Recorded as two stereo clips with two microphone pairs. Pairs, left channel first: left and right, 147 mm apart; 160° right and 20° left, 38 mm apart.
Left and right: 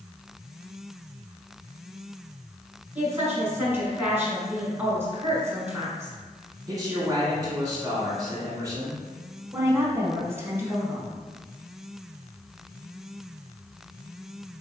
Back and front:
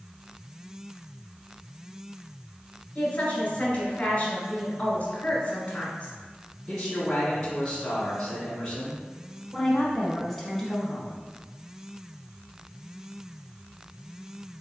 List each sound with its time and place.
3.0 s a woman speaking: 155° right, 1.4 m
6.7 s a man speaking: 105° right, 1.4 m
9.5 s a woman speaking: 75° right, 1.0 m